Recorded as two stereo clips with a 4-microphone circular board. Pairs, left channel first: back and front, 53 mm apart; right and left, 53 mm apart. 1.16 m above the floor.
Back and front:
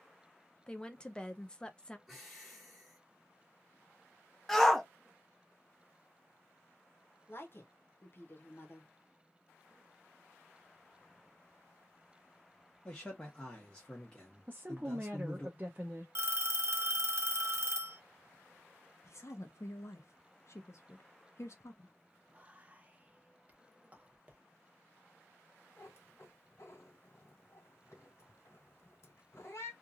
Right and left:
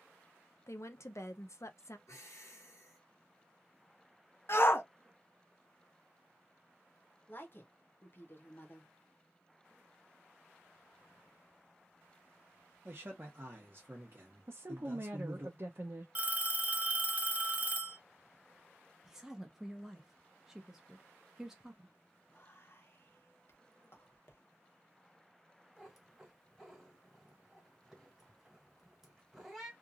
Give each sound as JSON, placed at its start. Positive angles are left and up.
{"t": 0.7, "sound": "a woman speaking", "azimuth_deg": -110, "distance_m": 0.6}
{"t": 2.1, "sound": "breathing", "azimuth_deg": -90, "distance_m": 1.2}
{"t": 4.5, "sound": "a shout", "azimuth_deg": -100, "distance_m": 0.7}
{"t": 7.3, "sound": "a woman speaking", "azimuth_deg": -135, "distance_m": 0.9}
{"t": 12.8, "sound": "a man speaking", "azimuth_deg": 115, "distance_m": 1.0}
{"t": 14.5, "sound": "a woman speaking", "azimuth_deg": 60, "distance_m": 0.6}
{"t": 16.1, "sound": "a phone ringing", "azimuth_deg": 25, "distance_m": 1.0}
{"t": 19.0, "sound": "a woman speaking", "azimuth_deg": 170, "distance_m": 0.7}
{"t": 22.3, "sound": "whispering", "azimuth_deg": -60, "distance_m": 1.1}
{"t": 25.8, "sound": "a cat meowing", "azimuth_deg": 170, "distance_m": 1.6}